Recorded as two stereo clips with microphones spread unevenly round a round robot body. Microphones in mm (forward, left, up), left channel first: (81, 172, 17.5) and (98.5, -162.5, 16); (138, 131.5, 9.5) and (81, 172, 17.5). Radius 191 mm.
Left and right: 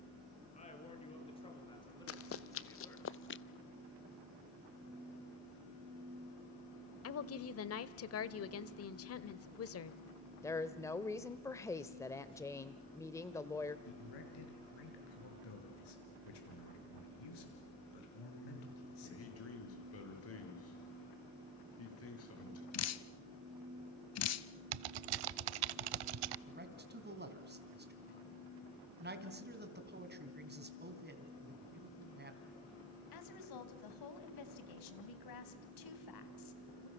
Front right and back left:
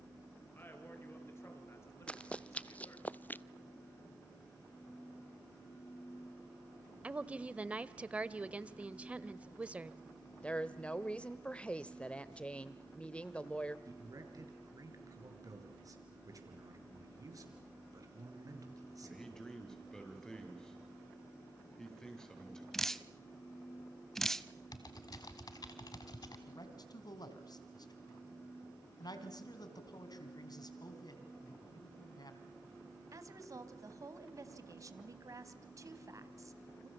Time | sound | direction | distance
0.6 | a man speaking | 20° left | 6 m
2.1 | running footsteps | 40° left | 1.5 m
7.0 | a woman speaking | 70° left | 1.3 m
10.4 | a woman speaking | 15° left | 1.0 m
13.8 | a man speaking | 105° left | 6.5 m
19.0 | a man speaking | 45° left | 8 m
22.7 | dripping | 50° left | 1.1 m
24.7 | typing on a keyboard | 80° right | 0.6 m
26.5 | a man speaking | 30° right | 3 m
33.1 | a woman speaking | 105° left | 3 m